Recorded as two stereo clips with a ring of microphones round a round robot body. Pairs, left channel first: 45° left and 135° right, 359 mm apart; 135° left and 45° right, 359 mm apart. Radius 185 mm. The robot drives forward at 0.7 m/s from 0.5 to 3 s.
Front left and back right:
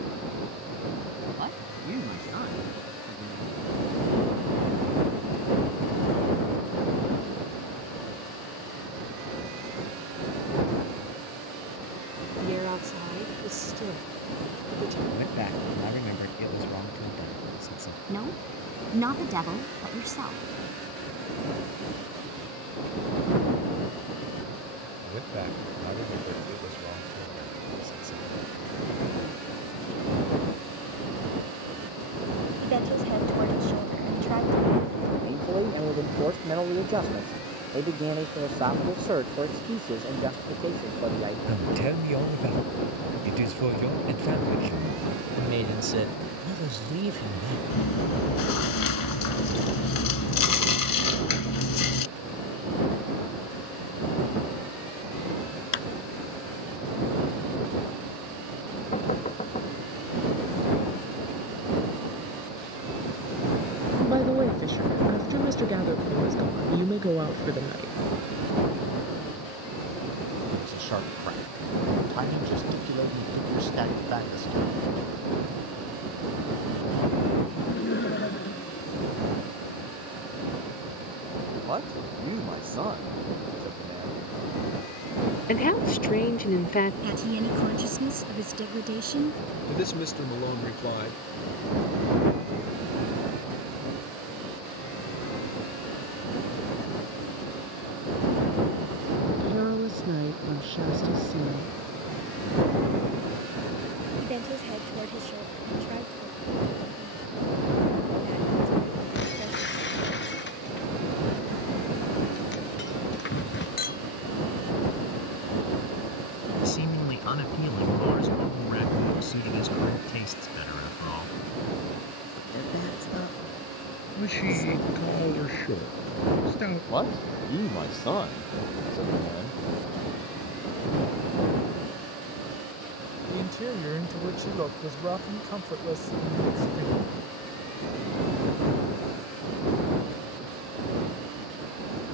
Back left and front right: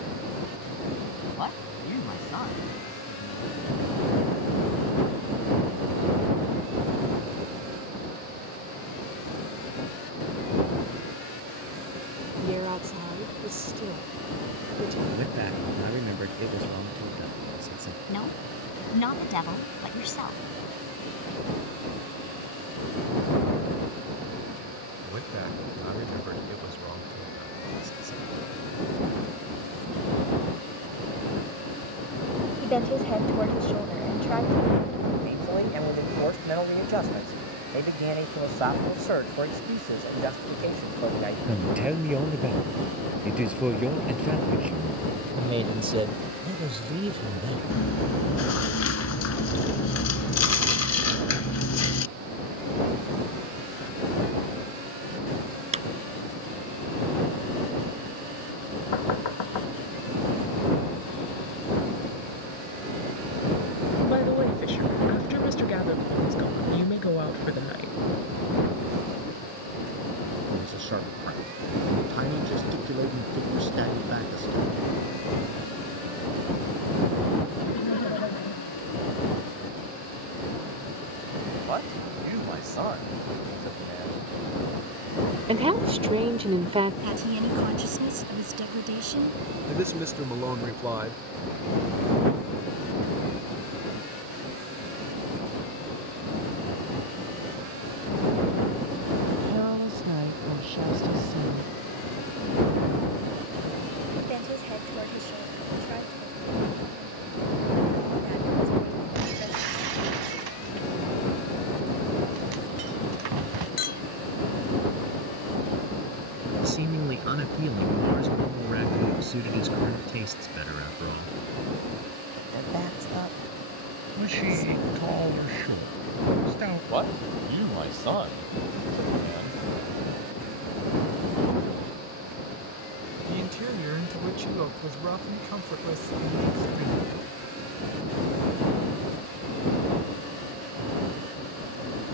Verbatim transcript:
What? Reading my signs? Said Mabel. The air outside was still. The I went back and I remembered it was wrong to have done it, and said simply, "No, not the devil, but yourself." I went back and I remembered it was wrong to have done it, and said simply, He bent his head toward his shoulder and tried to... Painfully and with enforced mental readjustments, they began a philosophical search for excuses and justifications for the night. Come, tell me all about it. It is for your advantage, you know. The maiden said, "Let us leave him then." Oh, by the way, Fisherman, after Mister Gathercole is gone, you may go out for the night. There was a sharp crack, and the tiny gesticulating figure staggered back a step. What? You, my son? Said the man. And how strange and in fact... Had he any consciousness of his degradation? To this Mister Malone replied, Perilous night on Shasta Sea. He bent his head toward his shoulder and tried to The seemingly unappealing marshmallow ragout suited his current tastes better, after all. Their backstop. Was she tall or short? Stout? What? You, my son? Said the man. The interior into which he looked was rough and comfortless in the extreme.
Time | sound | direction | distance
1.4 | a man speaking | 160° left | ?
12.4 | a woman speaking | 95° right | ?
15.1 | a man speaking | 10° left | ?
18.1 | a woman speaking | 145° left | ?
25.0 | a man speaking | 75° right | ?
32.6 | a woman speaking | 140° right | ?
35.2 | a man speaking | 55° right | ?
41.5 | a man speaking | 130° right | ?
45.3 | a man speaking | 115° right | ?
47.7 | chewing | 85° left | ?
55.7 | a clap | 25° left | ?
58.9 | knocking | 115° left | ?
64.0 | a woman speaking | 145° left | ?
70.5 | a man speaking | 105° right | ?
77.5 | laughter | 105° left | ?
81.7 | a man speaking | 60° right | ?
85.5 | a woman speaking | 10° left | ?
87.0 | a woman speaking | 70° right | ?
89.7 | a man speaking | 30° left | ?
99.3 | a woman speaking | 75° right | ?
104.2 | a woman speaking | 60° right | ?
109.2 | breaking glass | 15° right | ?
113.8 | a clink | 90° left | ?
116.6 | a man speaking | 15° left | ?
122.4 | a woman speaking | 15° right | ?
124.2 | a man speaking | 15° right | ?
126.9 | a man speaking | 35° right | ?
133.3 | a man speaking | 60° right | ?